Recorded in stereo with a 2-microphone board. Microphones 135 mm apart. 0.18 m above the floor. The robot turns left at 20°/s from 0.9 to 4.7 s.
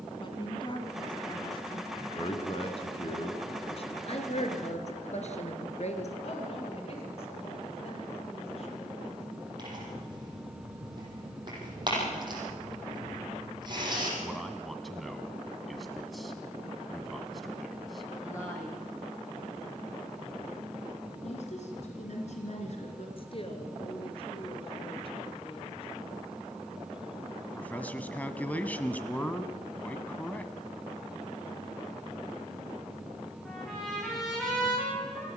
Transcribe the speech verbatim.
Great grants if you're really professional. I'm here to know the question of the greatest. Oh, I'm in the business. What I want to know is this. You've got Mister Higgs. Lie. Use this to an empty manuscript, but still, only two years The professor's calculations were quite correct.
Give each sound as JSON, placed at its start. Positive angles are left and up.
{"t": 0.2, "sound": "a woman speaking", "side_deg": 40, "distance_m": 1.8}
{"t": 1.9, "sound": "a man speaking", "azimuth_deg": 120, "distance_m": 1.9}
{"t": 4.1, "sound": "a woman speaking", "side_deg": 50, "distance_m": 2.5}
{"t": 6.2, "sound": "a woman speaking", "side_deg": 50, "distance_m": 5.0}
{"t": 9.6, "sound": "tearing paper", "side_deg": -35, "distance_m": 7.5}
{"t": 14.2, "sound": "a man speaking", "side_deg": 0, "distance_m": 1.1}
{"t": 18.2, "sound": "a woman speaking", "side_deg": 20, "distance_m": 8.5}
{"t": 21.2, "sound": "a woman speaking", "side_deg": 60, "distance_m": 3.0}
{"t": 23.2, "sound": "a woman speaking", "side_deg": 45, "distance_m": 2.5}
{"t": 27.4, "sound": "a man speaking", "side_deg": 10, "distance_m": 1.0}
{"t": 33.5, "sound": "a trumpet", "side_deg": 0, "distance_m": 8.5}